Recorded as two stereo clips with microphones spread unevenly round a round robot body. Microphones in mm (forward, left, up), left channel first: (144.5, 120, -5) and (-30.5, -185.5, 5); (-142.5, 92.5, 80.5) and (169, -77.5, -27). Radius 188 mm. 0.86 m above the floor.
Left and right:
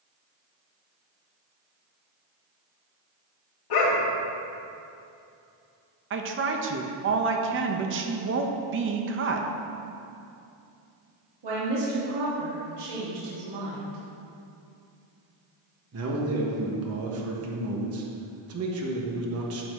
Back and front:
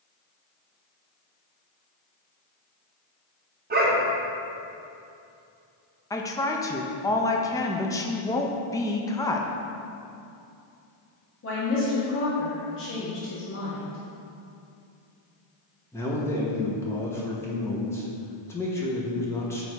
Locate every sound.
3.7 s a dog barking: 40° left, 1.2 m
6.1 s a woman speaking: 105° right, 0.6 m
11.4 s a woman speaking: 145° right, 1.5 m
15.9 s a man speaking: 110° right, 1.0 m